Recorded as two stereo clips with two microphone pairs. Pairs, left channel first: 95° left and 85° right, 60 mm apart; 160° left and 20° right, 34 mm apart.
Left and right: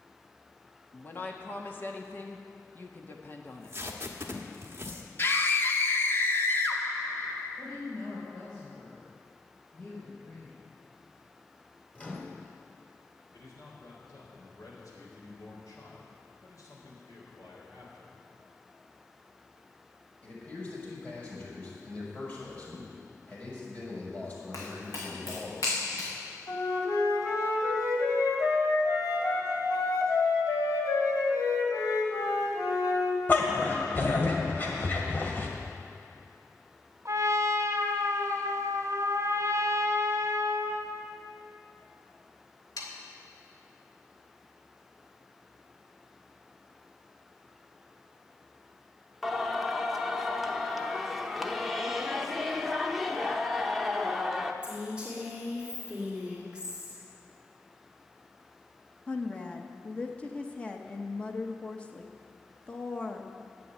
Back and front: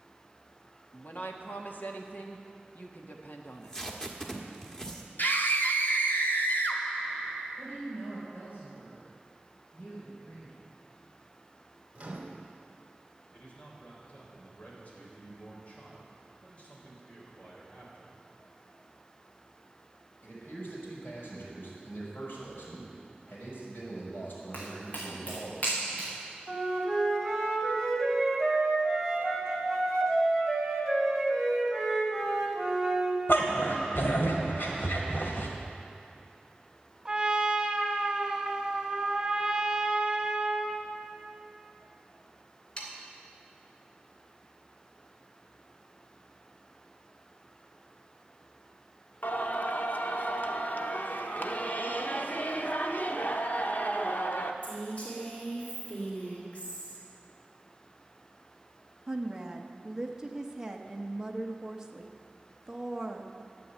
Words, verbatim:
When I promise anything, you can depend on it. What do you know of Elsinore? You agree. It is not wrapped up in the heredity of the newborn child. That is something to be acquired after. It appears the two passengers, in their first rescue, had incidentally lost one of their mutual balls. Hunrad lifted his head and muttered hoarsely, "Thor!"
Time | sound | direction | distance
0.9 | a woman speaking | 145° left | 1.4 m
3.5 | tape being pulled | 130° right | 1.4 m
5.2 | a scream | 145° left | 1.6 m
7.6 | a woman speaking | 155° left | 4.5 m
11.9 | a microwave | 30° left | 1.8 m
13.3 | a man speaking | 110° left | 4 m
20.2 | a man speaking | 160° left | 5.5 m
24.5 | footsteps | 105° left | 4 m
26.5 | a flute | 80° left | 2.5 m
33.3 | a dog barking | 155° left | 2.0 m
37.0 | a trumpet | 90° right | 1.1 m
42.8 | sawing | 100° left | 1.9 m
49.2 | singing | 170° right | 0.8 m
54.6 | a woman speaking | 155° right | 2.5 m
59.1 | a woman speaking | 40° left | 1.0 m